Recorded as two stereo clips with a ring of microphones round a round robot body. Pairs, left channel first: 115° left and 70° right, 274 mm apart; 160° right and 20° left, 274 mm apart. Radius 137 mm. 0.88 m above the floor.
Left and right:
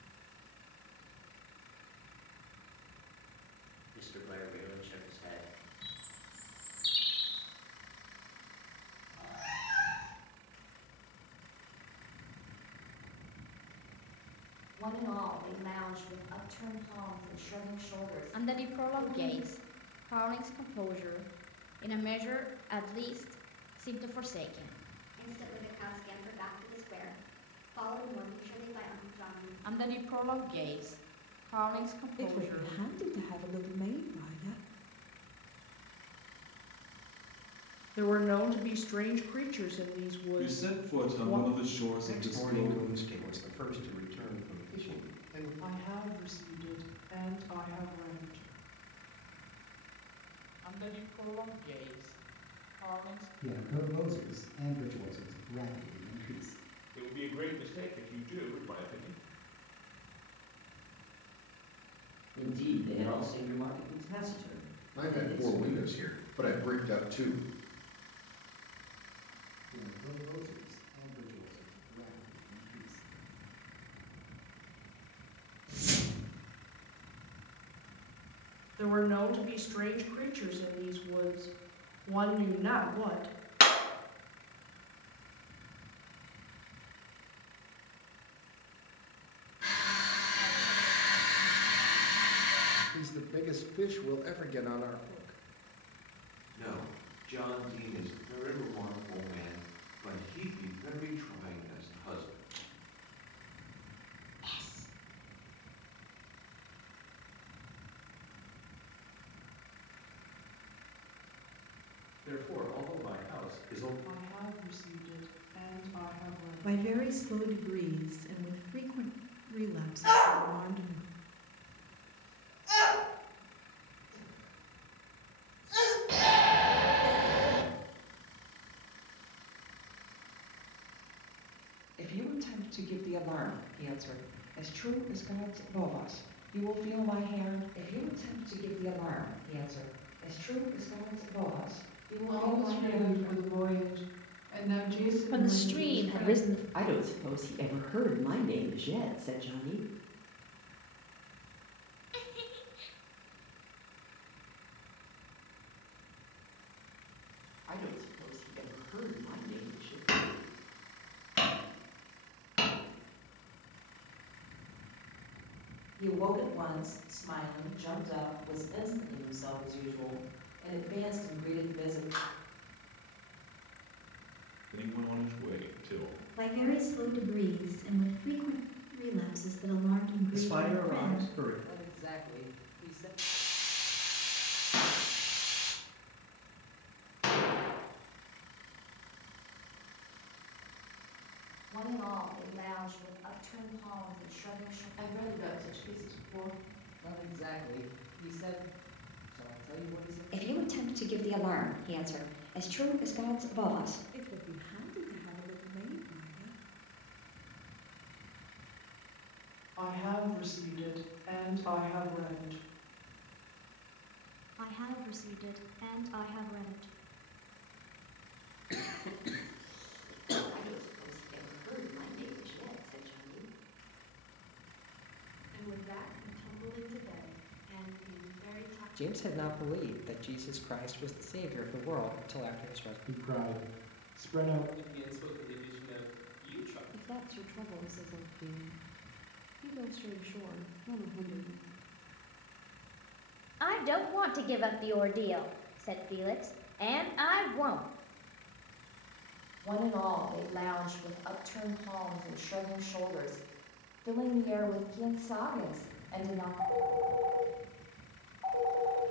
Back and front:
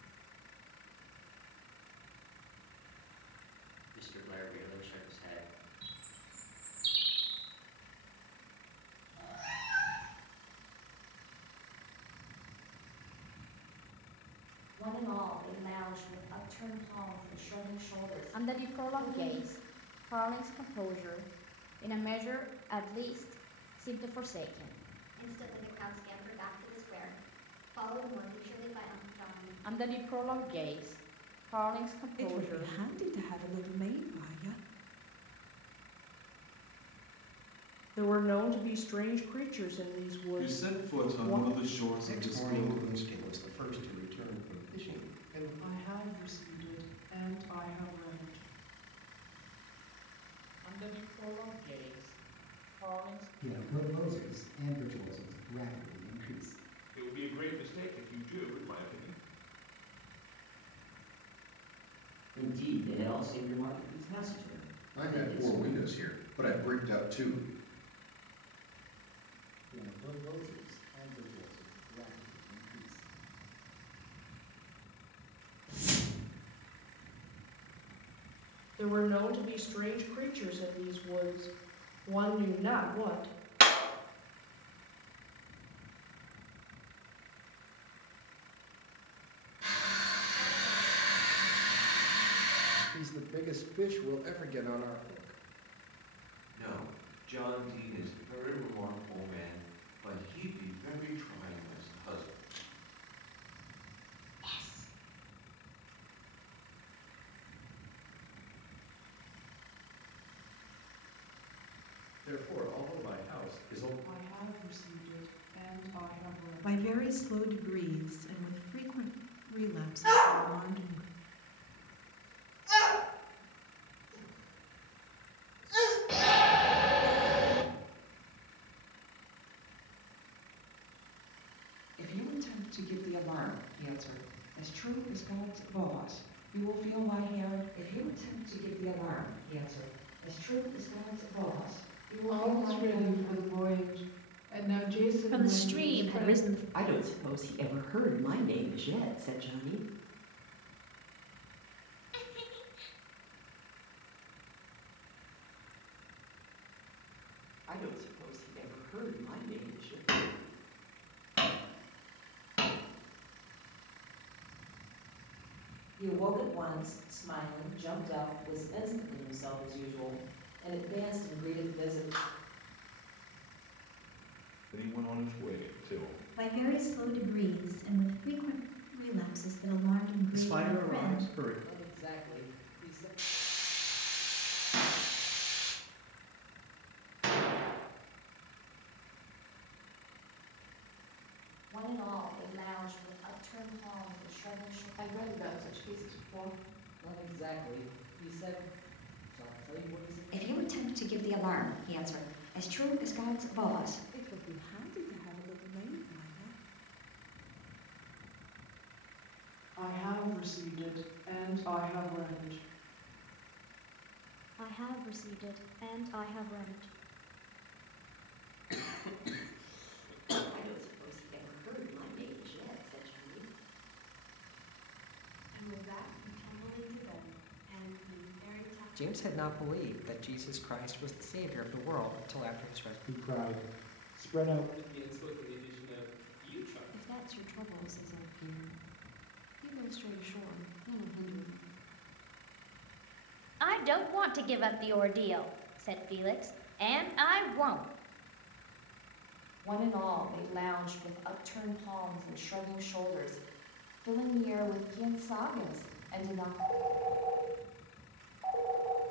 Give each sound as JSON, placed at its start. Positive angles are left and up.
{"t": 3.9, "sound": "a man speaking", "azimuth_deg": 175, "distance_m": 2.0}
{"t": 5.8, "sound": "a bird", "azimuth_deg": 20, "distance_m": 1.4}
{"t": 9.1, "sound": "a cat meowing", "azimuth_deg": 95, "distance_m": 2.5}
{"t": 14.8, "sound": "a woman speaking", "azimuth_deg": 70, "distance_m": 2.5}
{"t": 18.3, "sound": "a woman speaking", "azimuth_deg": 130, "distance_m": 0.5}
{"t": 25.2, "sound": "a woman speaking", "azimuth_deg": 55, "distance_m": 2.0}
{"t": 29.6, "sound": "a woman speaking", "azimuth_deg": -65, "distance_m": 0.7}
{"t": 32.2, "sound": "a woman speaking", "azimuth_deg": 40, "distance_m": 0.7}
{"t": 38.0, "sound": "a woman speaking", "azimuth_deg": 130, "distance_m": 0.5}
{"t": 40.4, "sound": "a man speaking", "azimuth_deg": 165, "distance_m": 0.9}
{"t": 42.0, "sound": "a man speaking", "azimuth_deg": 35, "distance_m": 1.5}
{"t": 45.6, "sound": "a woman speaking", "azimuth_deg": 155, "distance_m": 1.7}
{"t": 50.6, "sound": "a woman speaking", "azimuth_deg": 90, "distance_m": 1.0}
{"t": 53.4, "sound": "a man speaking", "azimuth_deg": 170, "distance_m": 2.5}
{"t": 57.0, "sound": "a man speaking", "azimuth_deg": -170, "distance_m": 1.1}
{"t": 62.4, "sound": "a man speaking", "azimuth_deg": 70, "distance_m": 3.5}
{"t": 65.0, "sound": "a man speaking", "azimuth_deg": 150, "distance_m": 1.6}
{"t": 69.7, "sound": "a man speaking", "azimuth_deg": -55, "distance_m": 1.3}
{"t": 75.7, "sound": "a whoosh", "azimuth_deg": -55, "distance_m": 0.8}
{"t": 78.8, "sound": "a woman speaking", "azimuth_deg": -45, "distance_m": 1.1}
{"t": 83.6, "sound": "breaking glass", "azimuth_deg": 65, "distance_m": 1.0}
{"t": 89.6, "sound": "crushing", "azimuth_deg": 90, "distance_m": 2.0}
{"t": 92.9, "sound": "a man speaking", "azimuth_deg": 75, "distance_m": 0.8}
{"t": 96.5, "sound": "a man speaking", "azimuth_deg": 55, "distance_m": 2.0}
{"t": 102.5, "sound": "a camera shutter", "azimuth_deg": -85, "distance_m": 0.8}
{"t": 104.4, "sound": "whispering", "azimuth_deg": 110, "distance_m": 3.0}
{"t": 110.6, "sound": "a squeak", "azimuth_deg": 100, "distance_m": 3.5}
{"t": 112.2, "sound": "a man speaking", "azimuth_deg": 165, "distance_m": 1.5}
{"t": 114.0, "sound": "a woman speaking", "azimuth_deg": 50, "distance_m": 3.5}
{"t": 116.6, "sound": "a woman speaking", "azimuth_deg": -125, "distance_m": 0.6}
{"t": 120.0, "sound": "a shout", "azimuth_deg": 100, "distance_m": 3.5}
{"t": 126.1, "sound": "a shout", "azimuth_deg": -70, "distance_m": 0.9}
{"t": 132.0, "sound": "a woman speaking", "azimuth_deg": 155, "distance_m": 1.5}
{"t": 137.8, "sound": "a woman speaking", "azimuth_deg": 60, "distance_m": 2.5}
{"t": 142.3, "sound": "a woman speaking", "azimuth_deg": 110, "distance_m": 2.5}
{"t": 145.3, "sound": "a woman speaking", "azimuth_deg": 40, "distance_m": 0.7}
{"t": 146.7, "sound": "a woman speaking", "azimuth_deg": 10, "distance_m": 0.7}
{"t": 152.1, "sound": "a giggle", "azimuth_deg": 160, "distance_m": 0.6}
{"t": 157.7, "sound": "a woman speaking", "azimuth_deg": 100, "distance_m": 2.5}
{"t": 160.1, "sound": "hammering", "azimuth_deg": 120, "distance_m": 3.0}
{"t": 166.0, "sound": "a woman speaking", "azimuth_deg": 115, "distance_m": 2.5}
{"t": 172.1, "sound": "a clap", "azimuth_deg": 95, "distance_m": 3.5}
{"t": 174.7, "sound": "a man speaking", "azimuth_deg": -80, "distance_m": 0.9}
{"t": 176.4, "sound": "a woman speaking", "azimuth_deg": -175, "distance_m": 1.7}
{"t": 180.3, "sound": "a man speaking", "azimuth_deg": -20, "distance_m": 0.8}
{"t": 181.6, "sound": "a man speaking", "azimuth_deg": 145, "distance_m": 2.0}
{"t": 183.2, "sound": "frying", "azimuth_deg": 120, "distance_m": 2.5}
{"t": 184.7, "sound": "a gunshot", "azimuth_deg": 70, "distance_m": 0.6}
{"t": 191.7, "sound": "a woman speaking", "azimuth_deg": 55, "distance_m": 3.0}
{"t": 195.0, "sound": "a woman speaking", "azimuth_deg": 90, "distance_m": 3.0}
{"t": 197.0, "sound": "a man speaking", "azimuth_deg": 130, "distance_m": 1.3}
{"t": 200.3, "sound": "a woman speaking", "azimuth_deg": 180, "distance_m": 1.1}
{"t": 204.1, "sound": "a woman speaking", "azimuth_deg": -95, "distance_m": 0.8}
{"t": 209.8, "sound": "a woman speaking", "azimuth_deg": 120, "distance_m": 2.5}
{"t": 214.6, "sound": "a woman speaking", "azimuth_deg": -70, "distance_m": 0.6}
{"t": 218.7, "sound": "a cough", "azimuth_deg": 165, "distance_m": 1.0}
{"t": 220.5, "sound": "a woman speaking", "azimuth_deg": 90, "distance_m": 2.0}
{"t": 225.5, "sound": "a woman speaking", "azimuth_deg": 50, "distance_m": 1.9}
{"t": 229.0, "sound": "a man speaking", "azimuth_deg": 180, "distance_m": 0.6}
{"t": 233.1, "sound": "a man speaking", "azimuth_deg": -95, "distance_m": 0.6}
{"t": 234.8, "sound": "a man speaking", "azimuth_deg": 135, "distance_m": 2.0}
{"t": 236.9, "sound": "a woman speaking", "azimuth_deg": -150, "distance_m": 0.7}
{"t": 243.6, "sound": "a woman speaking", "azimuth_deg": 35, "distance_m": 0.6}
{"t": 249.6, "sound": "a woman speaking", "azimuth_deg": -170, "distance_m": 1.2}
{"t": 256.6, "sound": "a phone ringing", "azimuth_deg": 130, "distance_m": 2.5}